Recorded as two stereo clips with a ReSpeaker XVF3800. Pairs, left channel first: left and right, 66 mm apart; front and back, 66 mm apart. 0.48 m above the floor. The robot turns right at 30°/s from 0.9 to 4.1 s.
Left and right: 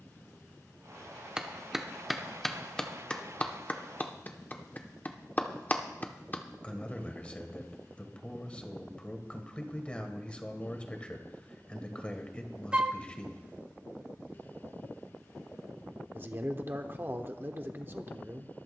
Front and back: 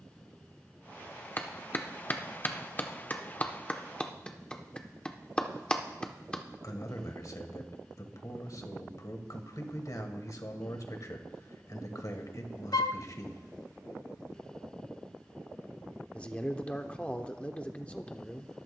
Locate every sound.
1.4 s a clap: 25° right, 1.1 m; by 6.4 s 60° left, 1.1 m
6.6 s a man speaking: 20° left, 1.9 m
12.7 s a flute: 15° right, 0.5 m
16.1 s a man speaking: 60° right, 1.0 m